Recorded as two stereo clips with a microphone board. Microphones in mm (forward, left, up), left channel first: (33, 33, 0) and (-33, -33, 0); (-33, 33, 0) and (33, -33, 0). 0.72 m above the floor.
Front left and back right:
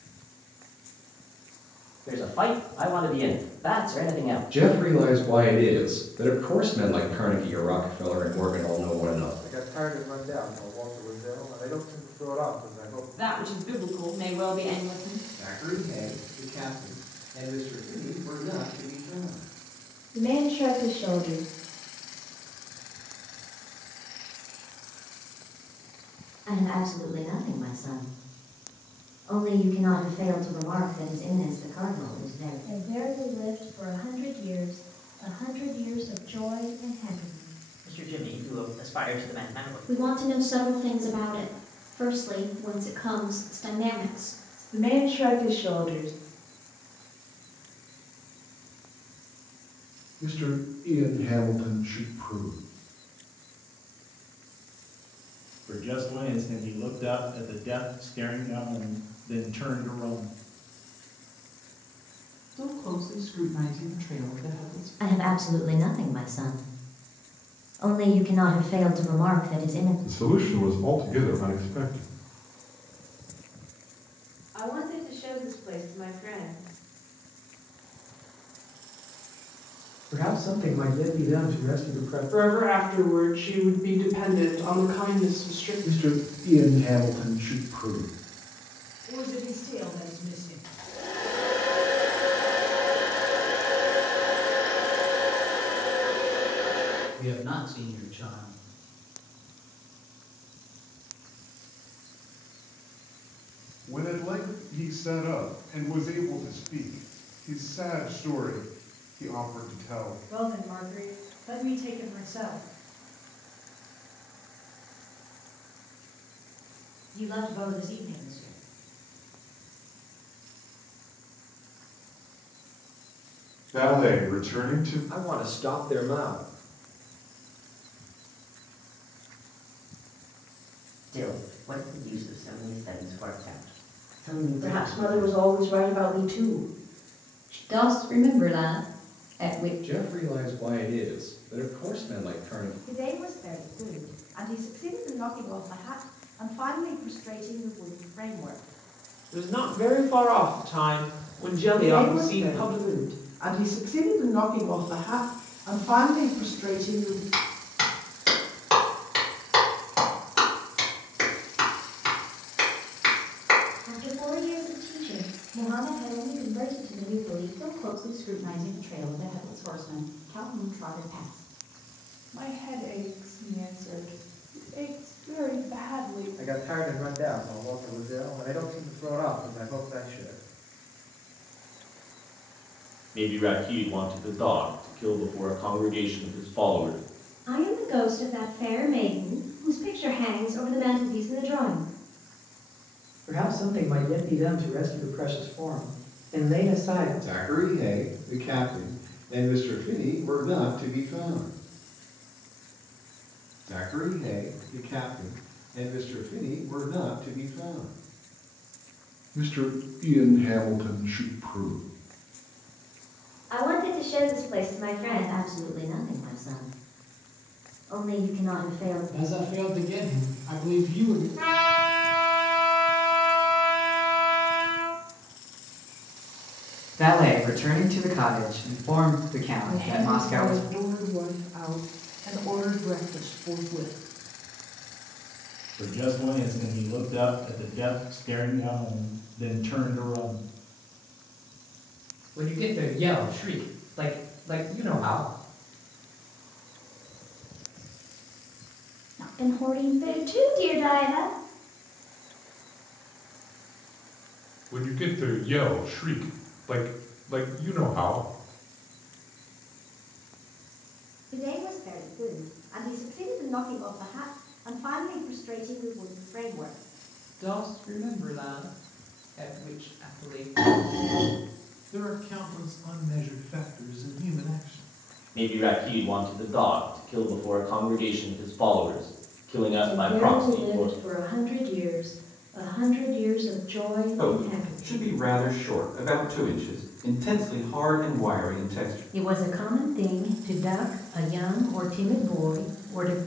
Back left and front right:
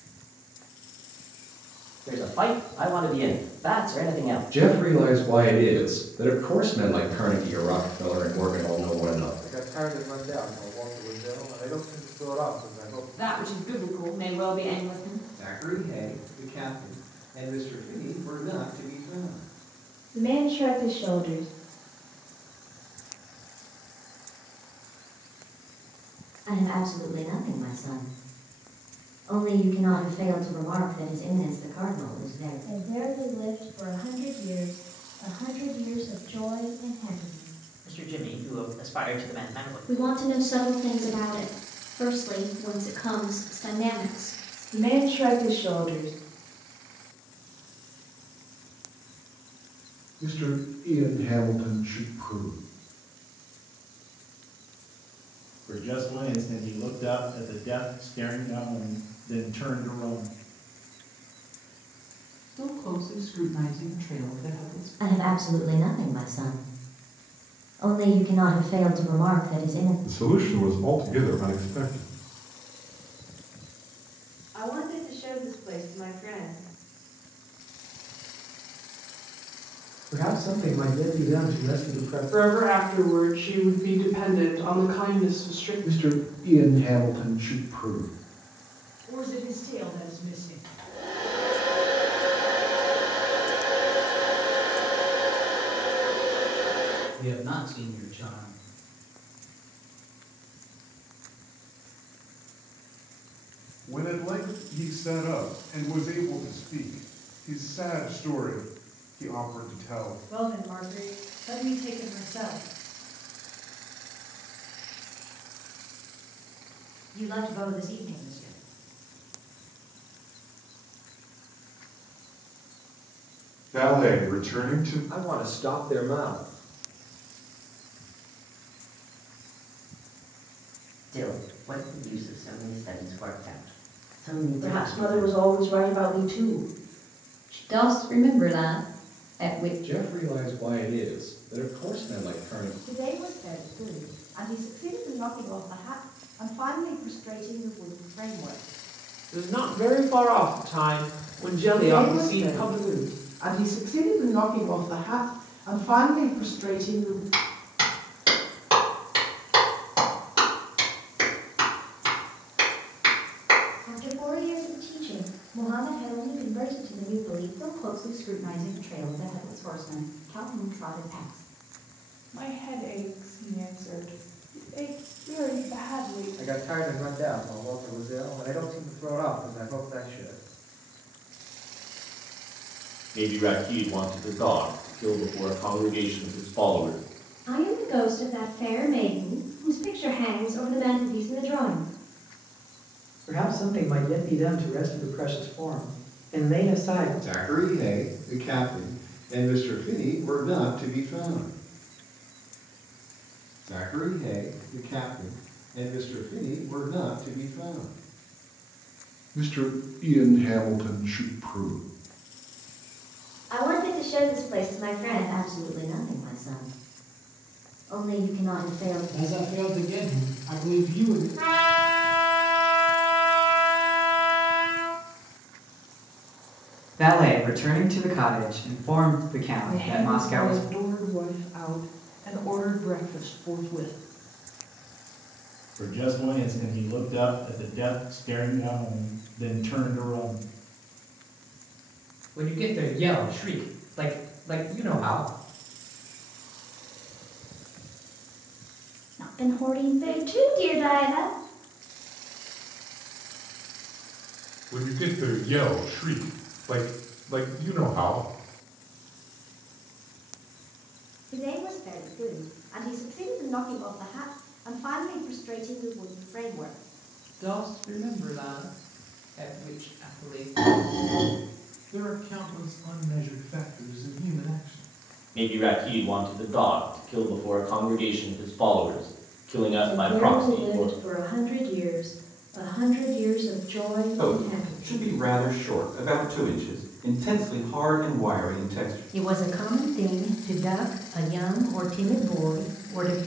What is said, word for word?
There's a fight I want to be in. Bats or anything else. Jeff realized why it is that of course men like Carnegie or Rockefeller and Morgan all know one another. I got tired and run down while Walter was ill, and I don't tend to throw it off as I hope. That which is biblical may well be Anglican. Zachary Hay, the captain, and Mister Finney were not to be found. The man shrugged his shoulders. I have absolutely nothing, my son. Only you cannot have failed to remark that His Eminence the Cardinal is there. And there they lived for a hundred years, a hundred years of joy and happiness. Mister Jimmy, who aspired to the mathematical... We want to know several things about it. Firstly, whence it comes, its dynamics. The man shrugged his shoulders. Mister Ian Hamilton should prove. For just one instant, he looked up at the death staring down on him, then turned to run. Still closely scrutinizing the trail of the hills. I have absolutely nothing, my son. Only you cannot have failed to remark that His Eminence... The solution was altogether unexpected. I wanted to show this place to my friends. Perhaps something might yet be done to rescue the press. Forever afterward, she would be dependent on the kindness of strict... Mister Ian Hamilton should prove. Or is it his tail that is missing? We have not seen your child. When at length he sat up and was able to speak, his sad story he offered to tell. Well then, Marguerite, let me take it myself. You left Vaux this evening, monsieur. Ballet returning to... I want to stop their mouth. Still, what's the use of so many studies for a count? So many Perhaps Mother was always right about me, too. She does remember that. At which Jeff realized why it is that of course men like Carnegie. Today was very good, and he succeeded in knocking off the hat and finally frustrating the wooden framework. It was not very far off the time when Jelliot received public food, and he succeeded in knocking off the hat and finally frustrating the... After four years of teaching, Mohammed had only converted to the new belief, though closely scrutinizing the trail of the headless horseman, Calhoun trotted past. My head aches, he answered. It aches very badly. I got tired and run down while Walter was ill, and I don't seem to throw it off as I hoped I should. Maybe Rakid wanted the dog to kill before a congregation of his followers. I am the ghost of that fair maiden whose picture hangs over the mantelpiece in the drawing room. Perhaps something might yet be done to rescue the precious form, and lay aside... Zachary Hay, the captain, and Mister Finney were not to be found. Zachary Hay, the captain, and Mister Finney were not to be found. Mister Ian Hamilton should prove. I wanted to show this place to my friend. Absolutely nothing, my son. Only you cannot have failed. As I failed to get him, I believe you would... Valet, returning to the cottage, informed the Count I that Moscow was... I ordered wife out and ordered breakfast forthwith. For just one instant, he looked up at the death staring down on him, then turned to run. When you get there, yell, shriek, like, like you know how. Not been hoarding food too, dear Diana. When you get there, yell, shriek, like, like you know how. The day was very good, and he succeeded in knocking off the hat and finally frustrating the wooden framework. Dost remember, lad, at which appellation? There are countless unmeasured factors in human action. Maybe Rakid wanted the dog to kill before a congregation of his followers, killing us and by proxy. And there lived for a hundred years, a hundred years of joy oh, and happiness. Should be rather short, about two inches, intensely hard and wiry in texture. It was a common thing to duck a young or timid boy, or to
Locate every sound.
2.1 s a man speaking: 10° right, 1.3 m
4.5 s a man speaking: 65° right, 0.6 m
9.4 s a man speaking: 10° left, 1.4 m
13.2 s a woman speaking: 160° left, 1.2 m
15.3 s a man speaking: 90° right, 0.7 m
20.1 s a woman speaking: 30° right, 1.2 m
26.5 s a woman speaking: 20° right, 1.7 m
32.6 s a woman speaking: 35° right, 1.2 m
37.9 s a man speaking: 45° left, 0.9 m
39.9 s a woman speaking: 175° left, 0.6 m
44.7 s a woman speaking: 5° right, 1.1 m
50.2 s a man speaking: straight ahead, 1.8 m
55.7 s a man speaking: 135° left, 0.6 m
62.6 s a woman speaking: 100° left, 0.7 m
65.0 s a woman speaking: 40° right, 0.6 m
70.0 s a man speaking: 15° right, 0.9 m
74.5 s a woman speaking: 95° left, 1.2 m
80.1 s a man speaking: 20° right, 1.6 m
82.3 s a woman speaking: 5° left, 1.4 m
85.8 s a man speaking: 75° right, 1.4 m
89.1 s a woman speaking: 5° right, 2.0 m
90.6 s a hair dryer: 10° right, 1.1 m
97.2 s a man speaking: 55° right, 1.6 m
103.9 s a man speaking: 90° left, 0.6 m
110.3 s a man speaking: 100° right, 0.7 m
117.1 s a woman speaking: 45° left, 0.8 m
123.7 s a man speaking: 70° left, 0.8 m
125.1 s a man speaking: 20° right, 0.7 m
131.1 s a man speaking: 95° right, 1.1 m
134.6 s a woman speaking: 65° right, 1.6 m
137.7 s a woman speaking: 85° right, 1.1 m
139.8 s a man speaking: 50° right, 1.1 m
142.9 s a woman speaking: 30° right, 0.8 m
149.3 s a woman speaking: 25° right, 1.5 m
151.8 s a woman speaking: 65° right, 1.8 m
157.3 s a clap: 40° right, 1.5 m
163.9 s a woman speaking: 90° right, 1.0 m
167.6 s a woman speaking: 115° right, 1.0 m
172.3 s a woman speaking: straight behind, 0.6 m
176.4 s a man speaking: 80° right, 1.3 m
183.2 s a man speaking: 140° left, 0.6 m
187.5 s a woman speaking: straight behind, 1.0 m
193.3 s a man speaking: 160° right, 1.2 m
197.2 s a man speaking: 150° right, 0.9 m
203.7 s a man speaking: 60° right, 1.9 m
209.3 s a man speaking: 120° right, 0.5 m
213.5 s a woman speaking: 90° left, 1.4 m
215.1 s a woman speaking: 75° right, 1.3 m
219.1 s a man speaking: 45° right, 1.7 m
221.4 s a trumpet: 60° right, 1.4 m
227.0 s a man speaking: 20° left, 0.7 m
229.7 s a woman speaking: 160° right, 0.6 m
235.8 s a man speaking: 10° right, 1.9 m
242.4 s a man speaking: 110° right, 0.7 m
249.2 s a woman speaking: 80° left, 0.7 m
254.7 s a man speaking: 35° right, 0.7 m
261.3 s a woman speaking: 120° right, 0.6 m
267.4 s a woman speaking: 10° right, 0.5 m
270.6 s dishes clattering: 65° right, 1.6 m
271.9 s a man speaking: 40° right, 1.0 m
275.4 s a man speaking: 25° left, 1.0 m
279.9 s a woman speaking: 80° right, 0.9 m
284.2 s a man speaking: 15° right, 1.6 m
289.1 s a woman speaking: 115° right, 0.6 m